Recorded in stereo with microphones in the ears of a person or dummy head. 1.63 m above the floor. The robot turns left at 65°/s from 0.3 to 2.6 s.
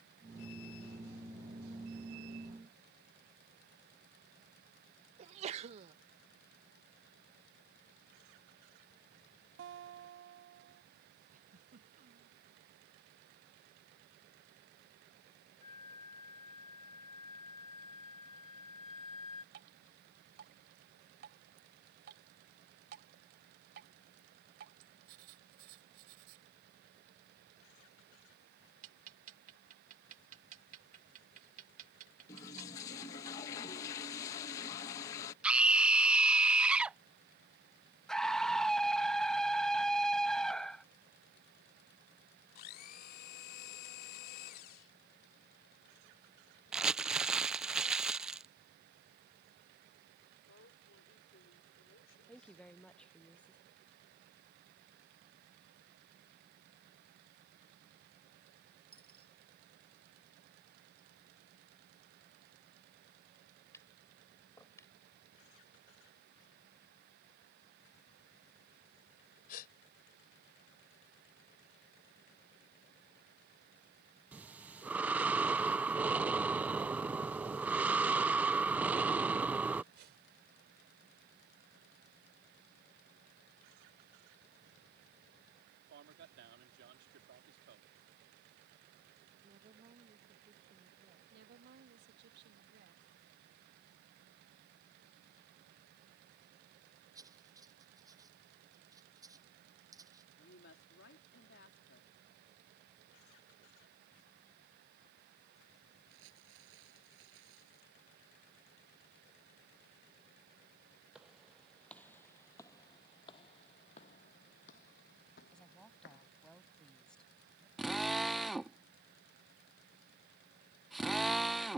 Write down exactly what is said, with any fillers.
Thank you very much for your assistance. Got down and John stripped off his coat. Never mind this Egyptian dress. Never mind this Egyptian dress. And we must write and ask her. Walked off, well pleased.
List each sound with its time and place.
5.2 s a sneeze: 40° right (ahead or behind)
9.6 s a guitar: 70° right (ahead or behind)
11.3 s a giggle: 50° right (ahead or behind)
15.6 s a flute: 35° left (ahead or behind)
19.5 s dripping: 65° right (ahead or behind)
25.1 s writing: 65° right (ahead or behind)
28.8 s ticking: 50° right (ahead or behind)
32.3 s a toilet flushing: 20° left (ahead or behind)
35.4 s a scream: 5° right (ahead or behind)
38.1 s a scream: 5° left (ahead or behind)
42.5 s a blender: 50° left (ahead or behind)
46.7 s crumpling: 5° right (ahead or behind)
50.4 s a woman speaking: 80° left
52.3 s a woman speaking: 5° left (ahead or behind)
58.9 s a dropped coin: 30° left (ahead or behind)
63.7 s tapping: 20° left (ahead or behind)
69.5 s a gasp: 50° left (ahead or behind)
74.3 s breathing: 10° right (ahead or behind)
79.9 s a whoosh: 60° right (ahead or behind)
85.8 s a man speaking: 65° right (ahead or behind)
89.4 s a woman speaking: 30° right (ahead or behind)
91.3 s a woman speaking: 65° right (ahead or behind)
97.2 s writing: 20° right (ahead or behind)
100.4 s a woman speaking: 70° left (ahead or behind)
106.1 s crumpling: 80° right
111.2 s footsteps: 5° right (ahead or behind); by 116.3 s 65° left (ahead or behind)
115.5 s a woman speaking: 5° left (ahead or behind)
117.8 s a drill: 5° left (ahead or behind)